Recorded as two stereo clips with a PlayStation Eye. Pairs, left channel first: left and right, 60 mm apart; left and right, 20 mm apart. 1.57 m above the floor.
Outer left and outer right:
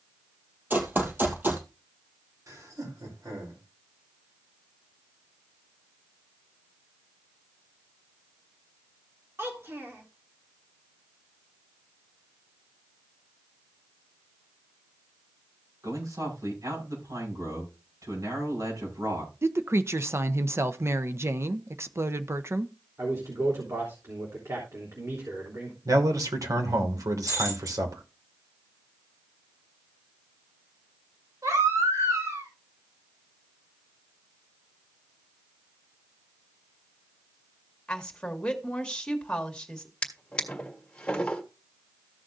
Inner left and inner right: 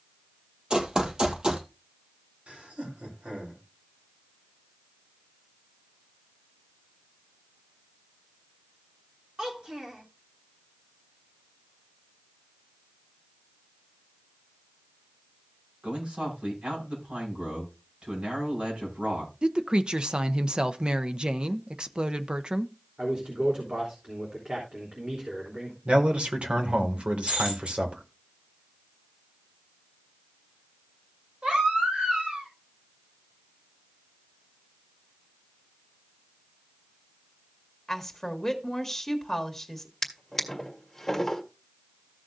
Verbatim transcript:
হ্যাঁ। Going softly out of the pine grove to a narrow ledge of rock. Did the creature sign himself Mary Jane? Exploded Bertram. I was to go to Boston with the captain to meet her and bring... Now let us return home, for it is time for supper. Ask for Whitmore shoe polishes.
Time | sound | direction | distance
0.7 | running footsteps | 35° right (ahead or behind) | 1.9 m
2.5 | laughter | 75° right (ahead or behind) | 4.5 m
9.4 | a child speaking | 40° right (ahead or behind) | 3 m
15.8 | a man speaking | 65° right (ahead or behind) | 6 m
19.4 | a woman speaking | 45° right (ahead or behind) | 0.8 m
23.0 | a man speaking | 50° right (ahead or behind) | 3.5 m
25.9 | a man speaking | 75° right (ahead or behind) | 2 m
27.2 | breaking glass | 85° right | 6.5 m
31.4 | a baby crying | 65° right (ahead or behind) | 5.5 m
37.9 | a woman speaking | 10° left (ahead or behind) | 1.8 m
40.0 | a drawer | 15° left (ahead or behind) | 1.7 m